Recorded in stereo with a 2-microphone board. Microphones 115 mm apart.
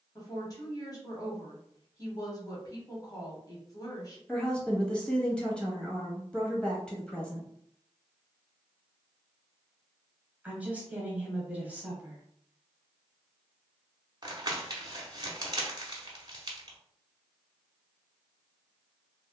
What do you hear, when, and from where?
0.1 s a woman speaking: 35° left (ahead or behind), 1.3 m
4.3 s a woman speaking: 10° left (ahead or behind), 1.0 m
10.4 s a woman speaking: 15° right (ahead or behind), 1.1 m
14.2 s crumpling: 40° right (ahead or behind), 0.9 m